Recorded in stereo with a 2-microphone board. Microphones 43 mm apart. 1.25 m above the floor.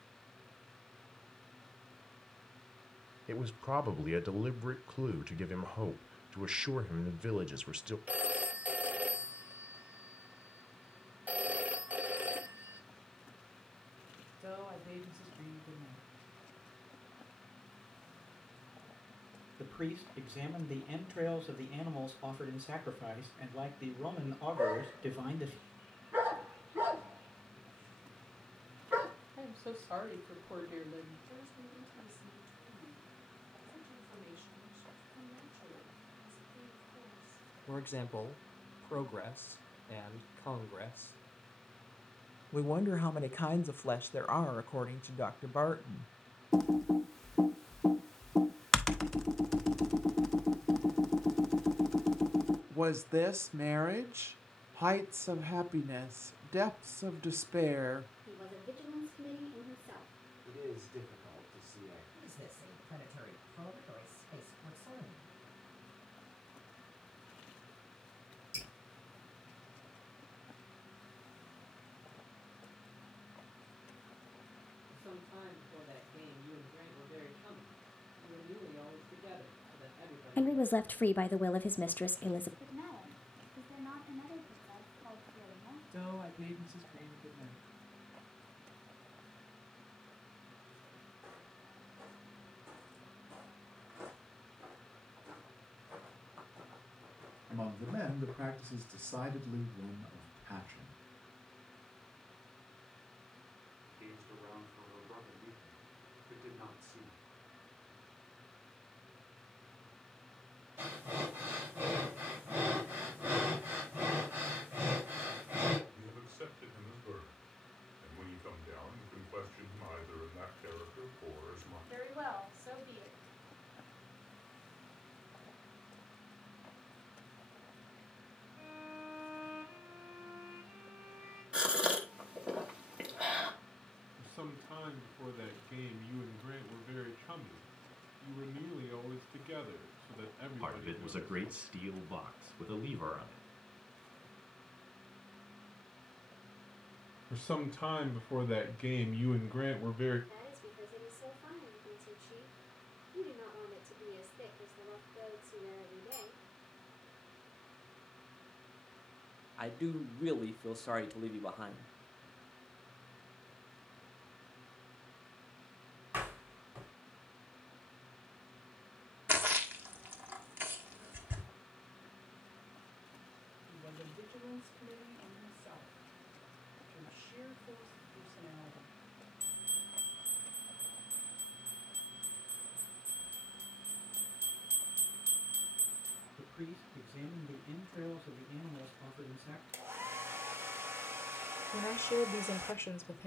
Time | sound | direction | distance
3.3 | a man speaking | 20° right (ahead or behind) | 0.6 m
8.1 | a phone ringing | 35° right (ahead or behind) | 0.7 m
14.4 | a woman speaking | 50° right (ahead or behind) | 1.6 m
19.6 | a man speaking | 30° right (ahead or behind) | 2.5 m
24.6 | a dog barking | 60° right (ahead or behind) | 5.5 m
29.4 | a woman speaking | 60° right (ahead or behind) | 4 m
31.3 | a woman speaking | 65° right (ahead or behind) | 4 m
37.7 | a man speaking | 50° left (ahead or behind) | 0.7 m
42.5 | a woman speaking | 55° left (ahead or behind) | 0.5 m
46.5 | typing on a keyboard | 5° left (ahead or behind) | 0.7 m
52.7 | a woman speaking | 80° right | 0.7 m
58.3 | a woman speaking | 40° right (ahead or behind) | 3.5 m
60.5 | a man speaking | 85° right | 4.5 m
62.1 | a man speaking | 65° right (ahead or behind) | 5.5 m
68.5 | dripping | 75° right (ahead or behind) | 6 m
74.9 | a man speaking | 75° right (ahead or behind) | 4 m
80.4 | a woman speaking | 40° left (ahead or behind) | 0.5 m
82.6 | a woman speaking | 60° right (ahead or behind) | 4 m
85.9 | a woman speaking | 15° right (ahead or behind) | 1.2 m
91.2 | footsteps | 65° right (ahead or behind) | 4 m
97.5 | a man speaking | 60° right (ahead or behind) | 3 m
103.9 | a man speaking | 85° right | 5.5 m
110.8 | breathing | 70° right (ahead or behind) | 5.5 m
115.9 | a man speaking | 65° right (ahead or behind) | 4 m
121.9 | a woman speaking | 85° right | 6 m
128.6 | a violin | 75° right (ahead or behind) | 5.5 m
131.5 | a gasp | 20° right (ahead or behind) | 1.3 m
134.2 | a man speaking | 30° right (ahead or behind) | 1.7 m
140.6 | a man speaking | 40° right (ahead or behind) | 1.5 m
147.3 | a man speaking | 20° left (ahead or behind) | 1.0 m
150.3 | a woman speaking | 80° right | 5 m
156.1 | a bell | 65° right (ahead or behind) | 6 m
159.6 | a man speaking | 5° left (ahead or behind) | 0.9 m
166.1 | a door slam | 60° right (ahead or behind) | 4.5 m
169.3 | a splash | 50° right (ahead or behind) | 1.0 m
173.7 | a woman speaking | 80° right | 6 m
179.4 | a bell | 85° right | 4.5 m
186.4 | a man speaking | 60° right (ahead or behind) | 4.5 m
189.7 | a hair dryer | 65° right (ahead or behind) | 0.7 m
191.7 | a woman speaking | 75° left (ahead or behind) | 0.8 m